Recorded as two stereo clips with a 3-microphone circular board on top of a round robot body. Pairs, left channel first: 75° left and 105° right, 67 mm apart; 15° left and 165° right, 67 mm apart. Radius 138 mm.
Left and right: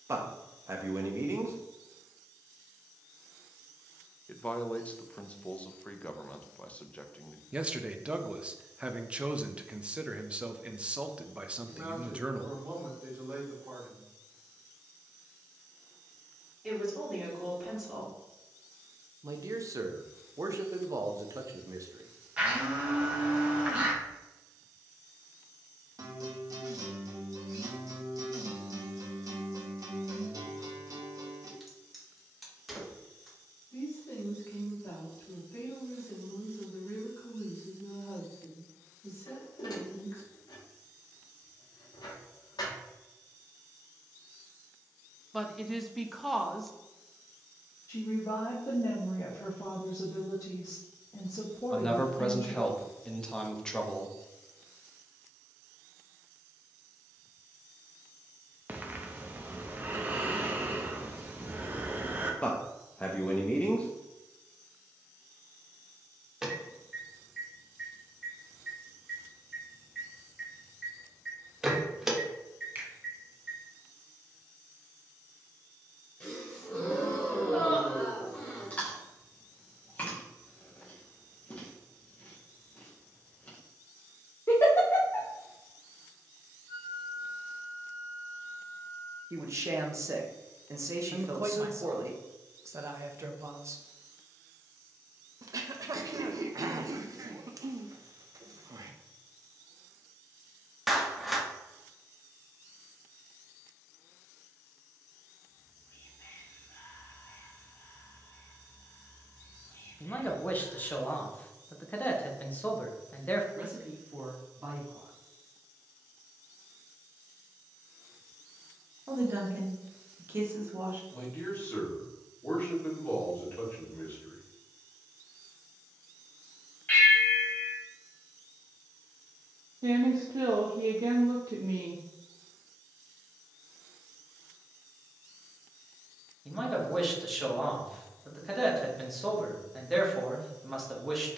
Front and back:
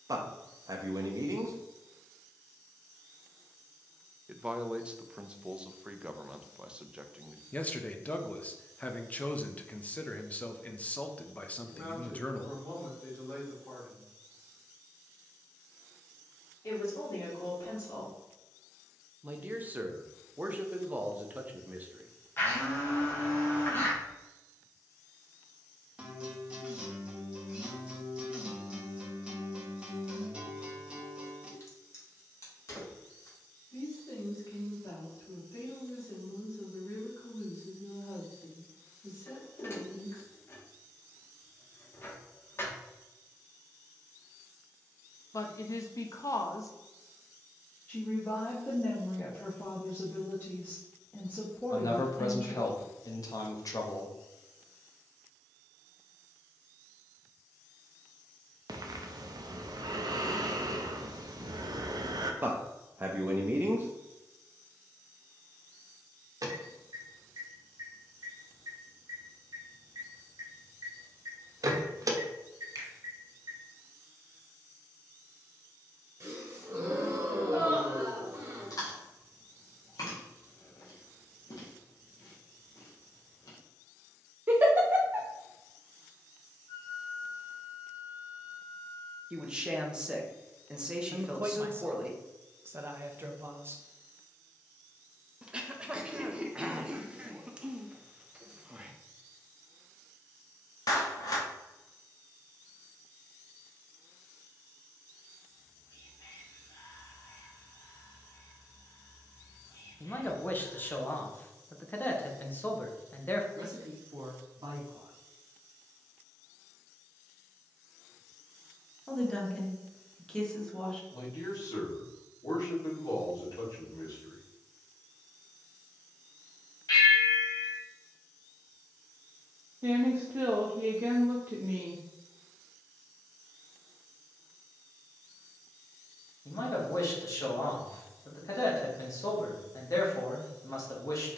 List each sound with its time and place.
0.1 s a man speaking: 145° right, 0.9 m
4.3 s a man speaking: 130° left, 0.6 m
7.5 s a man speaking: 40° right, 0.7 m
11.7 s a man speaking: 45° right, 1.8 m
16.6 s a woman speaking: 20° right, 2.0 m
19.2 s a man speaking: 110° right, 0.8 m
22.4 s a blender: 40° right, 1.6 m
26.0 s a guitar: 95° right, 1.2 m
31.6 s a crack: 15° right, 2 m
33.7 s a woman speaking: 35° left, 2 m
39.3 s dishes clattering: 70° left, 1.0 m
45.3 s a woman speaking: 15° right, 0.8 m
47.9 s a woman speaking: 75° left, 1.4 m
51.7 s a man speaking: 5° right, 1.1 m
58.7 s breathing: 165° right, 0.6 m
62.4 s a man speaking: 140° left, 0.7 m
66.4 s an alarm: 175° left, 1.0 m
72.8 s a finger snap: 160° right, 1.7 m
76.2 s a gasp: 145° left, 0.9 m
78.7 s chewing: 10° left, 1.8 m
84.5 s a giggle: 130° left, 0.6 m
86.7 s a flute: 45° left, 2 m
89.3 s a man speaking: 95° right, 1.1 m
91.1 s a man speaking: 125° right, 0.8 m
95.4 s throat clearing: 95° right, 0.6 m
100.9 s a clap: 15° right, 0.9 m
105.5 s whispering: 30° left, 1.3 m
110.0 s a man speaking: 40° left, 1.0 m
113.5 s a man speaking: 165° right, 1.5 m
119.1 s a woman speaking: 60° right, 1.3 m
121.1 s a man speaking: 15° left, 1.9 m
126.9 s a bell: 10° left, 1.2 m
129.8 s a woman speaking: 110° right, 0.7 m
136.4 s a man speaking: 15° right, 1.6 m